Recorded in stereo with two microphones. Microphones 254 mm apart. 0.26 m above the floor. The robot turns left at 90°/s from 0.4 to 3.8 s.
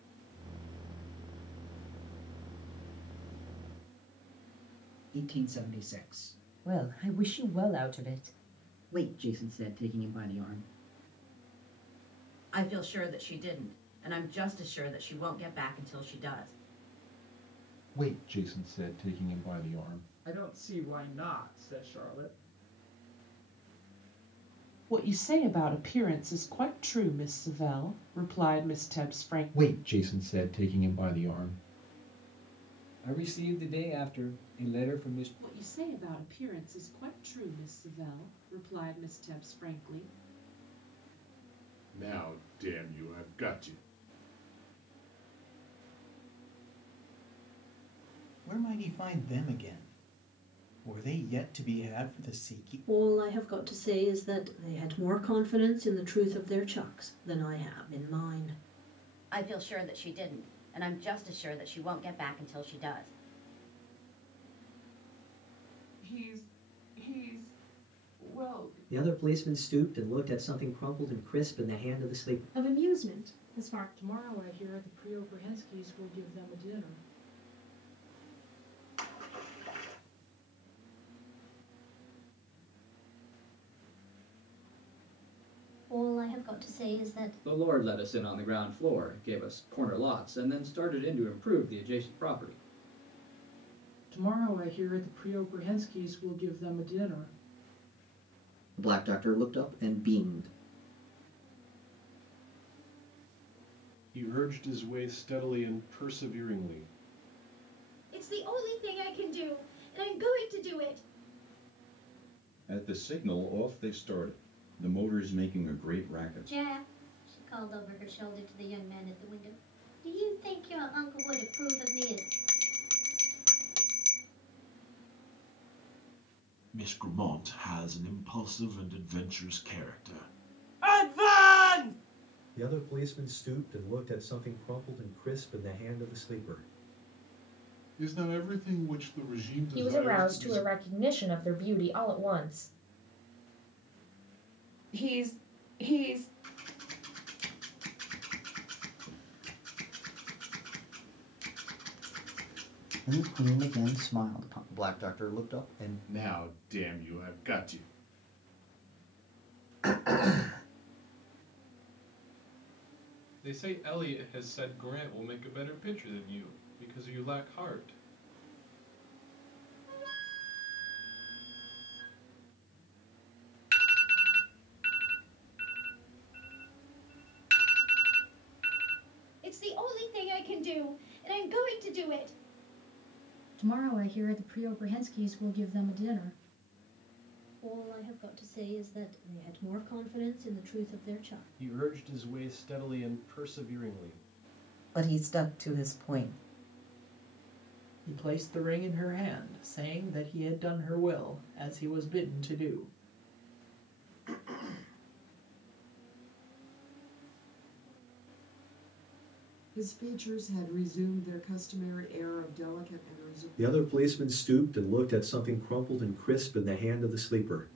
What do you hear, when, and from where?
5.1 s a man speaking: 45° right (ahead or behind), 2.5 m
6.7 s a woman speaking: 5° right (ahead or behind), 1.1 m
8.9 s a man speaking: 65° right (ahead or behind), 3.5 m
12.5 s a woman speaking: 55° right (ahead or behind), 3.5 m
17.9 s a man speaking: 25° left (ahead or behind), 1.4 m
20.2 s a woman speaking: 55° right (ahead or behind), 2 m
24.9 s a woman speaking: 10° left (ahead or behind), 1.2 m
29.5 s a man speaking: 35° left (ahead or behind), 1.2 m
33.0 s a man speaking: 25° left (ahead or behind), 1.0 m
35.4 s a woman speaking: 50° right (ahead or behind), 3.5 m
41.9 s a man speaking: 50° right (ahead or behind), 3 m
48.5 s a man speaking: 25° left (ahead or behind), 1.0 m
52.9 s a woman speaking: 55° right (ahead or behind), 3 m
59.3 s a woman speaking: 5° right (ahead or behind), 1.5 m
66.0 s a woman speaking: 10° left (ahead or behind), 2 m
68.9 s a man speaking: 65° right (ahead or behind), 3.5 m
72.5 s a woman speaking: 35° right (ahead or behind), 3 m
74.0 s a woman speaking: 45° right (ahead or behind), 3 m
79.0 s a splash: 25° right (ahead or behind), 3 m
85.9 s a woman speaking: 5° right (ahead or behind), 2 m
87.5 s a man speaking: 55° right (ahead or behind), 3 m
94.1 s a woman speaking: 55° right (ahead or behind), 1.8 m
98.8 s a man speaking: 35° right (ahead or behind), 3 m
104.1 s a man speaking: 40° right (ahead or behind), 1.5 m
108.1 s a woman speaking: 50° right (ahead or behind), 3.5 m
112.7 s a man speaking: 40° right (ahead or behind), 1.4 m
116.5 s a woman speaking: 25° left (ahead or behind), 1.8 m
121.2 s a bell: 20° right (ahead or behind), 0.7 m
126.7 s a man speaking: 10° right (ahead or behind), 1.9 m
130.8 s a shout: centre (ahead or behind), 1.3 m
132.6 s a man speaking: 45° right (ahead or behind), 3.5 m
138.0 s a man speaking: 25° right (ahead or behind), 1.9 m
139.8 s a woman speaking: 20° right (ahead or behind), 1.0 m
144.9 s a woman speaking: 30° right (ahead or behind), 1.2 m
146.4 s scissors: 70° right (ahead or behind), 1.1 m
153.1 s a man speaking: 15° right (ahead or behind), 1.3 m
154.7 s a man speaking: 15° left (ahead or behind), 1.2 m
156.1 s a man speaking: 35° right (ahead or behind), 3 m
159.8 s throat clearing: centre (ahead or behind), 1.9 m
163.4 s a man speaking: 40° left (ahead or behind), 1.5 m
169.9 s a flute: 20° right (ahead or behind), 1.0 m
173.7 s an alarm: 40° right (ahead or behind), 2 m
179.4 s a woman speaking: 25° right (ahead or behind), 1.4 m
183.6 s a woman speaking: 50° right (ahead or behind), 1.5 m
187.6 s a woman speaking: 35° right (ahead or behind), 1.6 m
191.6 s a man speaking: centre (ahead or behind), 1.1 m
194.9 s a woman speaking: 10° left (ahead or behind), 0.9 m
198.1 s a man speaking: 20° right (ahead or behind), 2 m
204.3 s throat clearing: 30° right (ahead or behind), 2.5 m
209.8 s a woman speaking: 25° left (ahead or behind), 1.7 m
213.6 s a man speaking: 45° right (ahead or behind), 2.5 m